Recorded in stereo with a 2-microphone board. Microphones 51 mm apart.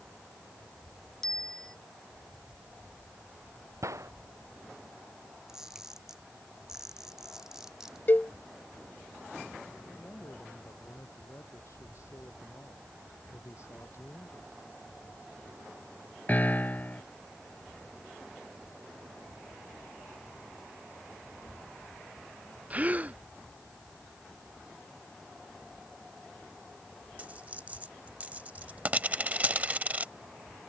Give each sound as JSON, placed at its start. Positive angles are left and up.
{"t": 1.2, "sound": "a bicycle bell", "side_deg": 10}
{"t": 3.8, "sound": "a gunshot", "side_deg": -80}
{"t": 5.5, "sound": "a camera shutter", "side_deg": -10}
{"t": 8.1, "sound": "a cowbell", "side_deg": 40}
{"t": 9.8, "sound": "a man speaking", "side_deg": 65}
{"t": 16.3, "sound": "a piano", "side_deg": 35}
{"t": 22.7, "sound": "a gasp", "side_deg": -30}
{"t": 27.2, "sound": "a dropped coin", "side_deg": -30}